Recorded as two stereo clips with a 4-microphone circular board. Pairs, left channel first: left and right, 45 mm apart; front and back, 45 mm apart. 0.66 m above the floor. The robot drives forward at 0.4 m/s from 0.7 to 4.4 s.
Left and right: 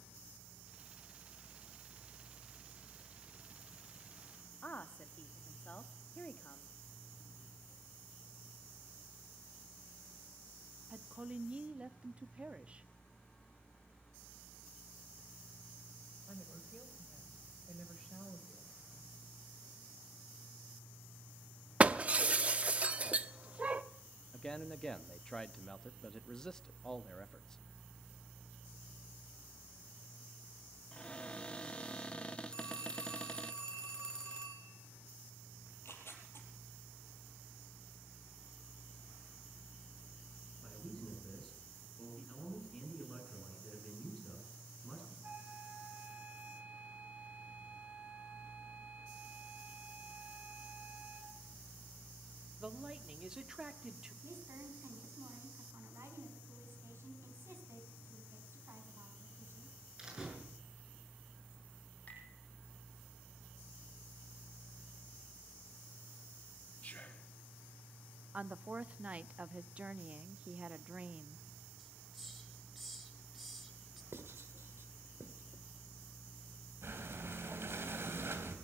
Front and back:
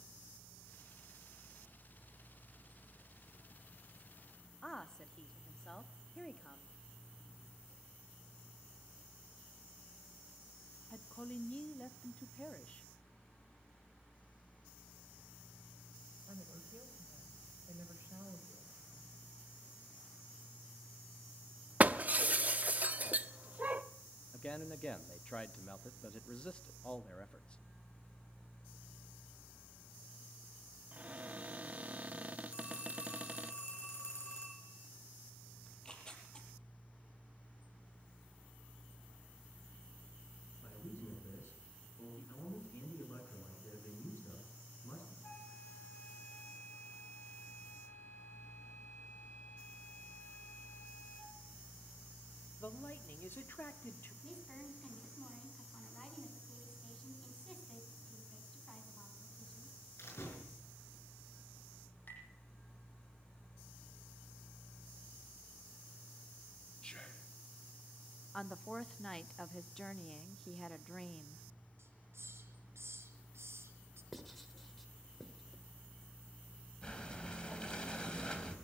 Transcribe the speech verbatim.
Ah, said he to himself, here he comes. Had Coligny left them to perish? I never appealed to them. I never shall appeal. Again and again they tried to melt it, but it resisted all their efforts. By reason of this, both the element and the electrolyte that have been used up must be. The lightning is attracted to... Miss Burns and Miss Moran, upon arriving at the police station, insisted to be fixed to private obligation. Check. On the fourth night of his journeying, he had a dream.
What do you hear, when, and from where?
4.6 s a woman speaking: 65° left, 1.0 m
10.9 s a woman speaking: 45° right, 0.8 m
16.3 s a woman speaking: 175° left, 3 m
21.8 s breaking glass: 140° right, 0.6 m
24.3 s a man speaking: 30° left, 0.6 m
30.9 s a cupboard door: 145° left, 1.1 m
32.5 s a phone ringing: 15° left, 6 m
35.7 s tearing paper: 65° left, 4.5 m
40.6 s a man speaking: 10° left, 9 m
45.2 s a flute: 35° right, 7 m
52.6 s a man speaking: 20° right, 1.4 m
54.2 s a woman speaking: 75° right, 4.5 m
60.0 s a door slam: 15° right, 6 m
62.1 s tapping: 35° left, 6.5 m
66.8 s whispering: 60° left, 1.4 m
68.3 s a woman speaking: 70° right, 0.6 m
71.8 s a hiss: straight behind, 4.5 m
74.1 s writing: 90° right, 2 m
76.8 s breathing: 70° right, 3.5 m